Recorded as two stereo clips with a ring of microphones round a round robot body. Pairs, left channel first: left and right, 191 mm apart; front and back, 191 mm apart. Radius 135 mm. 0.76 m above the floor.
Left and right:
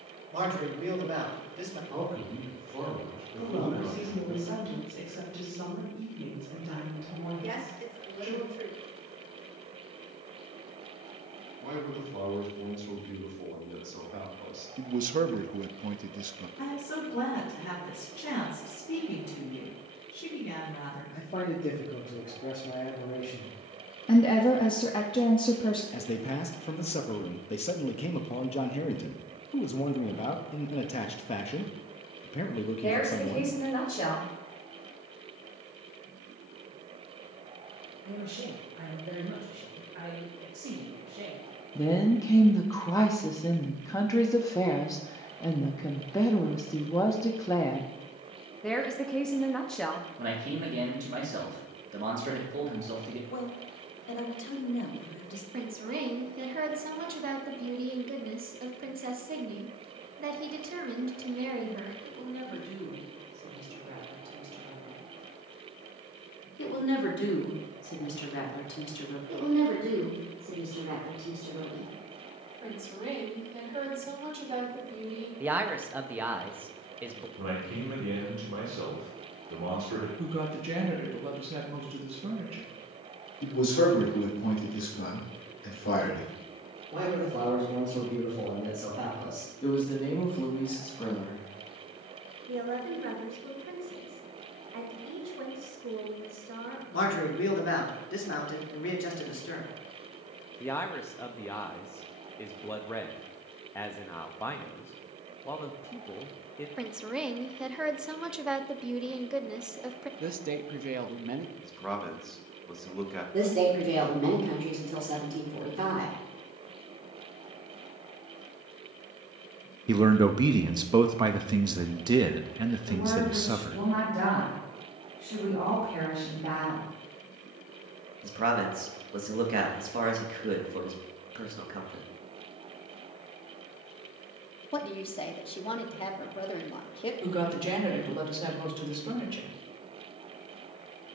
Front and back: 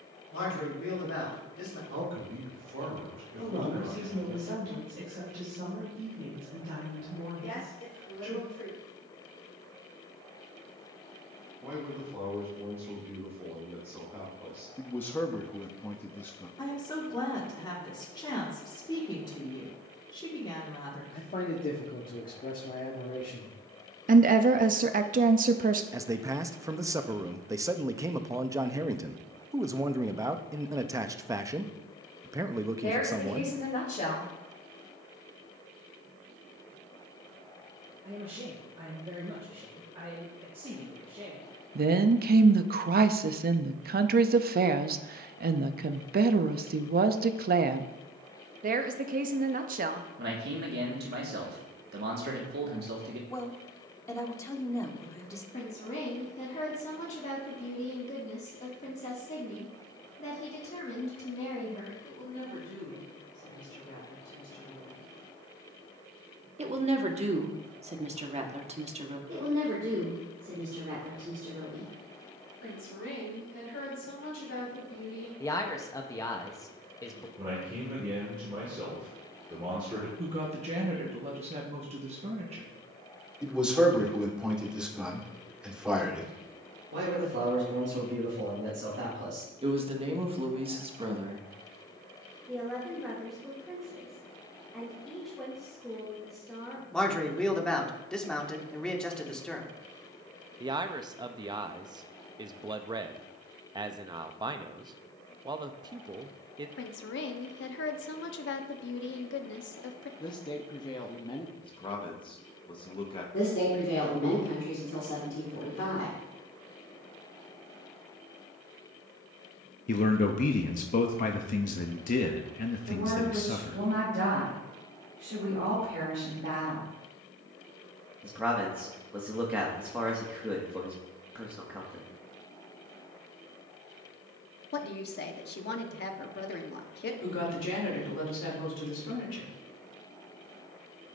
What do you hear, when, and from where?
0.3 s a man speaking: 40° right, 3.5 m
1.9 s a man speaking: 160° right, 1.9 m
3.4 s a woman speaking: 120° right, 3.5 m
7.4 s a woman speaking: 50° right, 3 m
11.6 s a man speaking: 100° right, 1.9 m
14.8 s a man speaking: 75° right, 0.5 m
16.6 s a woman speaking: 65° left, 3 m
21.1 s a man speaking: 45° left, 1.3 m
24.1 s a woman speaking: 150° left, 0.5 m
25.9 s a man speaking: 120° left, 0.6 m
32.8 s a woman speaking: 40° left, 3.5 m
38.0 s a man speaking: 115° right, 1.3 m
41.8 s a woman speaking: 165° left, 0.5 m
48.6 s a woman speaking: 175° left, 0.6 m
50.2 s a man speaking: 145° right, 1.4 m
53.3 s a woman speaking: 75° left, 1.5 m
55.5 s a woman speaking: 60° right, 1.8 m
62.0 s a woman speaking: 60° right, 3.5 m
66.6 s a woman speaking: 125° left, 1.4 m
69.3 s a woman speaking: 120° right, 2 m
72.6 s a woman speaking: 35° right, 4 m
75.4 s a man speaking: 30° right, 0.7 m
77.4 s a man speaking: 105° right, 1.7 m
80.2 s a woman speaking: 135° right, 1.0 m
83.4 s a man speaking: 95° left, 3 m
86.9 s a man speaking: 150° right, 2 m
89.6 s a man speaking: 140° left, 1.3 m
92.5 s a woman speaking: 90° right, 2 m
96.9 s a man speaking: 85° left, 1.8 m
100.6 s a man speaking: 150° left, 0.5 m
106.8 s a woman speaking: 5° right, 0.9 m
110.2 s a woman speaking: 65° right, 0.6 m
111.6 s a man speaking: 5° left, 1.0 m
113.3 s a woman speaking: 45° right, 1.9 m
119.9 s a man speaking: 30° right, 0.6 m
122.9 s a woman speaking: 135° right, 3 m
128.2 s a man speaking: 100° right, 1.3 m
134.7 s a woman speaking: 30° left, 1.2 m
137.2 s a woman speaking: 30° right, 2.5 m